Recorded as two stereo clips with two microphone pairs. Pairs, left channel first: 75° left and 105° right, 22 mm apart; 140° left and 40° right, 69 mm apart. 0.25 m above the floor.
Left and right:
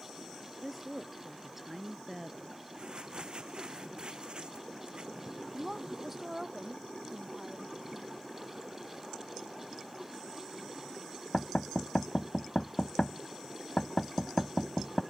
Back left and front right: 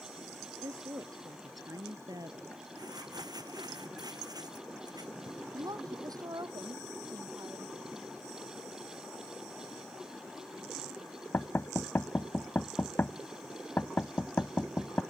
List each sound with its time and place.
0.6 s a woman speaking: 20° right
2.8 s crumpling: 55° right
5.5 s a woman speaking: 25° right
11.3 s knocking: 105° left